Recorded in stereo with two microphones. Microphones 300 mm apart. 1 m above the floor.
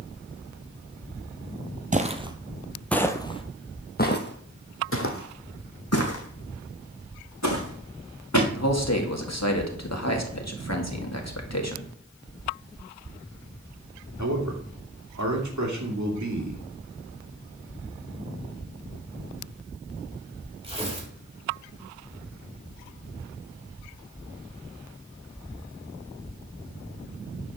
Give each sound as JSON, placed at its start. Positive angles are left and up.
{"t": 1.9, "sound": "footsteps", "side_deg": -25, "distance_m": 1.1}
{"t": 8.5, "sound": "a man speaking", "side_deg": 60, "distance_m": 2.0}
{"t": 14.2, "sound": "a man speaking", "side_deg": -70, "distance_m": 2.5}
{"t": 20.6, "sound": "tearing paper", "side_deg": -20, "distance_m": 3.0}